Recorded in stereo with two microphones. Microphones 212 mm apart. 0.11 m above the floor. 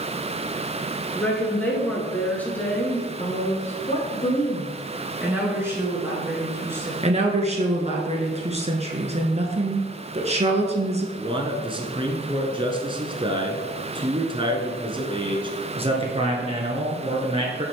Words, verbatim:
reckon they weren't there today. Um, what gleam? An outer show elaborated through centuries. An outer show elaborated through centuries, and nothing but charlatans. One of the Supreme Court justices died. Two retired because of age. Was that the cry of an animal or the night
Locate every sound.
1.1 s a woman speaking: 10° left (ahead or behind), 1.6 m
2.9 s a woman speaking: 35° left (ahead or behind), 1.5 m
5.2 s a woman speaking: 10° right (ahead or behind), 1.7 m
7.0 s a woman speaking: 30° right (ahead or behind), 1.2 m
11.2 s a man speaking: 25° right (ahead or behind), 1.1 m
15.8 s a man speaking: 30° right (ahead or behind), 1.4 m